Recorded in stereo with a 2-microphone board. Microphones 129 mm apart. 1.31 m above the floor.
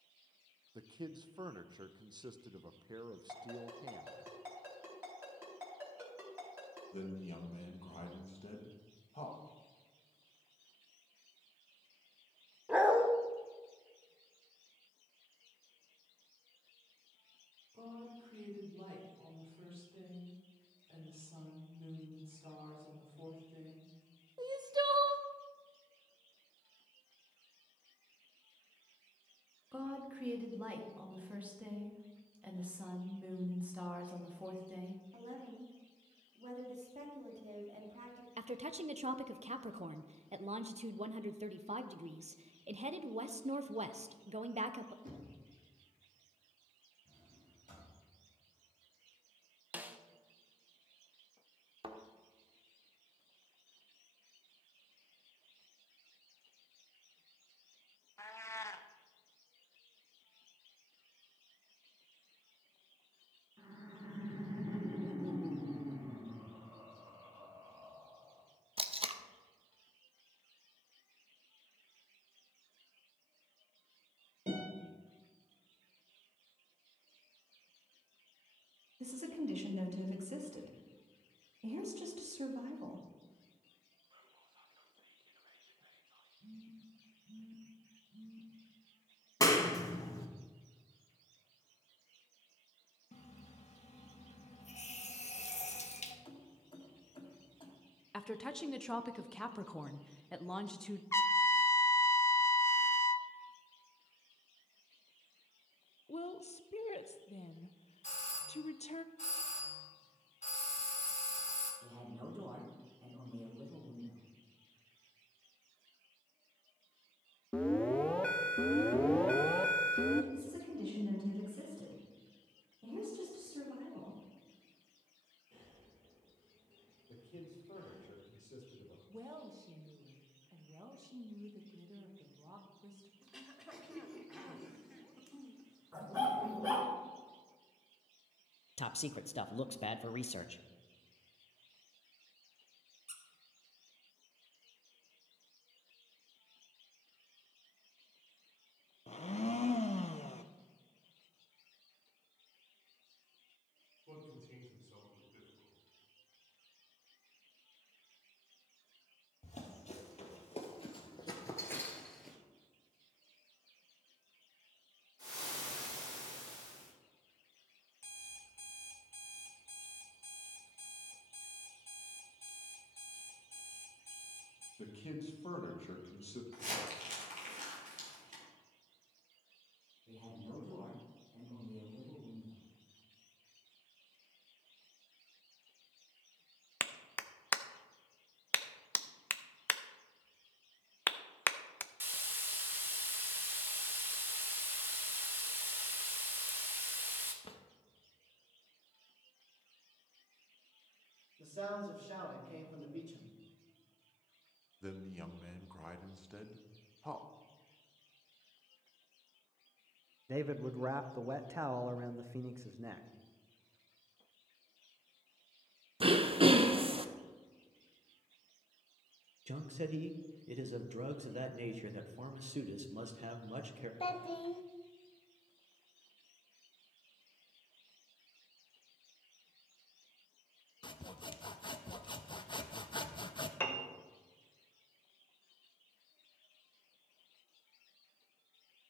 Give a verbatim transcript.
The kids' furniture consisted of a pair of steel hammers. Then the young man cried instead, "Hop!" God created light on the first day, and the sun, moon, and stars on the fourth day. You stole! God created light on the first day, and the sun, moon, and stars on the fourth day. eleven. Whether the speculative and practical... After touching the Tropic of Capricorn at longitude one hundred thirty-five degrees, it headed west-northwest, going back up... This is a condition known to have existed. Here's just a survival. After touching the Tropic of Capricorn at longitude... Well, spirits then. To return. It had no door and only a little window. This is a condition known to have existed. Here's just a survival. The kids' furniture consisted of a... Well she knew it, and well she knew the glitter of the rock crystal. Top secret stuff looks bad for research. What contains himself is difficult. The kids' furniture consisted of... It had no door and only a little window. The sounds of shouting came from the beacon. Then the young man cried instead, "Hop!" David would wrap the wet towel around the phoenix's neck. Junk, said he, it is of drugs of that nature that pharmaceutists must have much care. Betty.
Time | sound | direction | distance
0.8 | a man speaking | 35° right (ahead or behind) | 0.5 m
3.3 | a ringtone | 20° right (ahead or behind) | 4.5 m
6.9 | a man speaking | 55° left (ahead or behind) | 1.4 m
12.7 | a dog barking | 10° right (ahead or behind) | 1.3 m
17.7 | a woman speaking | 45° right (ahead or behind) | 4 m
24.4 | crying | 30° right (ahead or behind) | 0.6 m
29.7 | a woman speaking | 10° right (ahead or behind) | 2 m
35.1 | a woman speaking | 65° right (ahead or behind) | 2.5 m
38.4 | a woman speaking | 60° right (ahead or behind) | 0.6 m
45.0 | knocking | 85° right | 2.5 m
47.0 | a drawer | 85° right | 5.5 m
49.7 | a snare drum | 15° right (ahead or behind) | 0.8 m
51.8 | a thud | 45° right (ahead or behind) | 1.1 m
58.2 | a cat meowing | 20° left (ahead or behind) | 0.6 m
63.6 | laughter | 30° right (ahead or behind) | 3 m
68.8 | tape being pulled | 45° right (ahead or behind) | 0.7 m
74.5 | a guitar | 70° right (ahead or behind) | 4.5 m
79.0 | a woman speaking | 60° right (ahead or behind) | 1.7 m
84.1 | whispering | 40° right (ahead or behind) | 1.2 m
86.4 | a phone buzzing | 60° right (ahead or behind) | 1.7 m
89.4 | a clap | 25° left (ahead or behind) | 1.1 m
93.1 | a running tap | 60° left (ahead or behind) | 1.1 m
96.2 | keys jangling | 40° left (ahead or behind) | 1.6 m
98.1 | a woman speaking | 5° left (ahead or behind) | 0.6 m
101.1 | a trumpet | 20° left (ahead or behind) | 0.6 m
106.1 | a woman speaking | 60° left (ahead or behind) | 0.6 m
108.0 | a doorbell | 60° left (ahead or behind) | 3 m
111.8 | a man speaking | 35° right (ahead or behind) | 3.5 m
117.5 | an alarm | 10° left (ahead or behind) | 0.8 m
120.3 | a woman speaking | 40° right (ahead or behind) | 3.5 m
125.5 | breathing | 55° right (ahead or behind) | 6 m
127.1 | a man speaking | 75° left (ahead or behind) | 2 m
129.1 | a woman speaking | 25° right (ahead or behind) | 1.5 m
133.2 | throat clearing | 5° right (ahead or behind) | 1.5 m
135.9 | a dog barking | 25° right (ahead or behind) | 5 m
138.8 | a man speaking | 55° left (ahead or behind) | 0.5 m
143.1 | a squeak | 60° right (ahead or behind) | 1.0 m
149.1 | a blender | 60° left (ahead or behind) | 0.5 m
154.1 | a man speaking | 75° right (ahead or behind) | 4.5 m
159.4 | running footsteps | 60° left (ahead or behind) | 3 m
165.2 | frying | 30° right (ahead or behind) | 4 m
168.0 | an alarm clock | 15° left (ahead or behind) | 2.5 m
174.8 | a man speaking | 55° left (ahead or behind) | 1.6 m
176.5 | crumpling | 90° right | 3.5 m
180.1 | a man speaking | 75° right (ahead or behind) | 5 m
186.8 | a clap | 15° left (ahead or behind) | 0.5 m
192.0 | frying | 15° right (ahead or behind) | 1.1 m
197.4 | a drawer | 50° left (ahead or behind) | 0.8 m
201.4 | a man speaking | 70° right (ahead or behind) | 4 m
204.8 | a man speaking | 5° right (ahead or behind) | 0.9 m
210.3 | a man speaking | 20° right (ahead or behind) | 0.7 m
216.0 | throat clearing | 45° right (ahead or behind) | 0.6 m
219.5 | a man speaking | 60° right (ahead or behind) | 1.0 m
224.0 | a child speaking | 45° left (ahead or behind) | 0.7 m
230.8 | sawing | 35° left (ahead or behind) | 0.6 m
233.6 | a piano | 15° left (ahead or behind) | 1.3 m